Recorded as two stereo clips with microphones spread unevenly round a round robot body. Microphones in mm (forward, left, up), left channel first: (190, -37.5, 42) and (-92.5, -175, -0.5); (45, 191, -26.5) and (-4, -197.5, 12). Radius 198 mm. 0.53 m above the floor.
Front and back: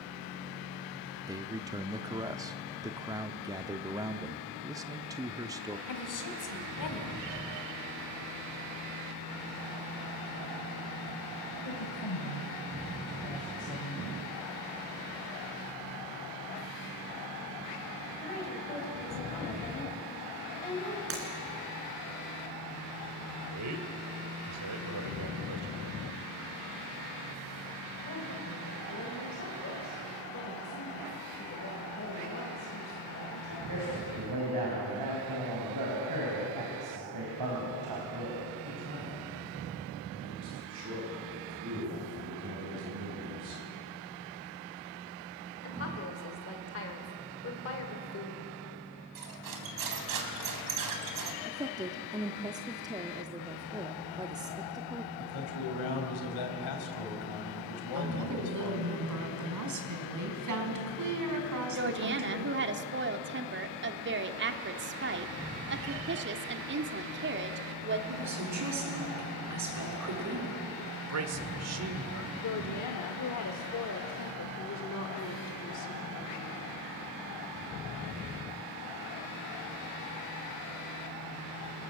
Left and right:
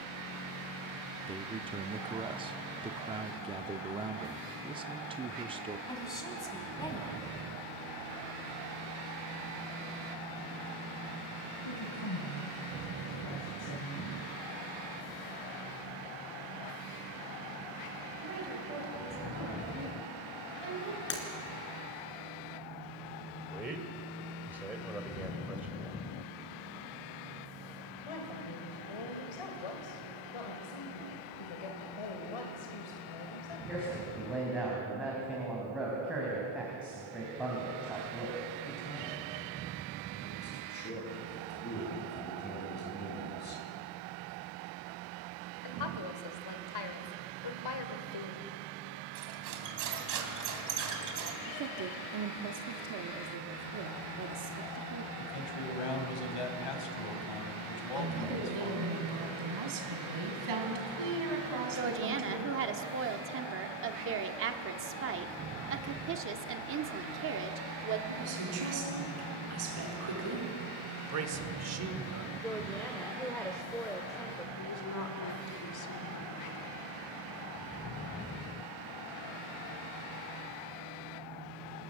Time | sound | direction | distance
1.3 | a man speaking | 165° right | 0.6 m
5.9 | a woman speaking | 5° left | 3.5 m
11.6 | a woman speaking | 45° left | 2.5 m
18.2 | a woman speaking | 35° right | 4 m
21.1 | breaking glass | 145° left | 3 m
23.5 | a man speaking | 175° left | 1.7 m
28.1 | a woman speaking | 85° left | 2 m
33.7 | a man speaking | 175° left | 4 m
38.6 | a man speaking | 150° left | 5.5 m
45.6 | a woman speaking | 85° left | 2 m
49.1 | cutlery clinking | 145° right | 2.5 m
51.5 | a woman speaking | 100° right | 1.1 m
55.2 | a man speaking | 65° left | 2.5 m
58.0 | a woman speaking | 130° right | 4 m
61.8 | a woman speaking | 150° right | 1.2 m
68.1 | a woman speaking | 125° right | 7 m
71.1 | a man speaking | 145° right | 1.8 m
72.4 | a woman speaking | straight ahead | 1.4 m
74.6 | a woman speaking | 75° left | 1.8 m